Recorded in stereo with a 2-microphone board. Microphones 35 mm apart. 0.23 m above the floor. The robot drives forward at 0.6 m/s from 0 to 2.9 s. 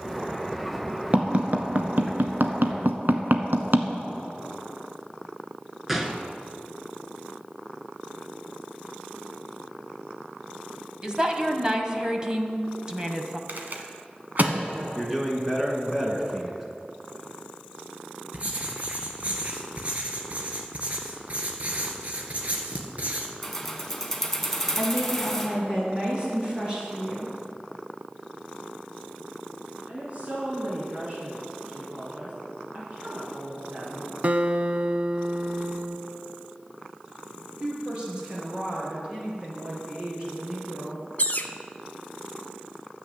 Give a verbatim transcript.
Is that your knife, Harry King? Demanded Thumb. You're doing better and better, King. I made it on my bed nice and fresh for you. I have so many brushes. I cannot hold that much. Few persons can arrive at anything like the age of the Negro.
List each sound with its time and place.
1.1 s tapping: 40° right (ahead or behind), 1.4 m; by 3.9 s 70° right (ahead or behind), 0.9 m
5.9 s a gunshot: 5° right (ahead or behind), 1.1 m
11.0 s a woman speaking: 20° right (ahead or behind), 1.1 m
13.5 s a rattle: 55° right (ahead or behind), 1.5 m
14.9 s a man speaking: 10° right (ahead or behind), 2.5 m
18.3 s writing: 40° right (ahead or behind), 1.7 m
23.4 s keys jangling: 15° left (ahead or behind), 1.3 m
24.8 s a woman speaking: 20° right (ahead or behind), 3 m
29.9 s a woman speaking: 40° right (ahead or behind), 3.5 m
34.2 s a guitar: 45° right (ahead or behind), 0.8 m
37.6 s a woman speaking: 25° right (ahead or behind), 4 m
41.2 s a bird: 55° left (ahead or behind), 0.6 m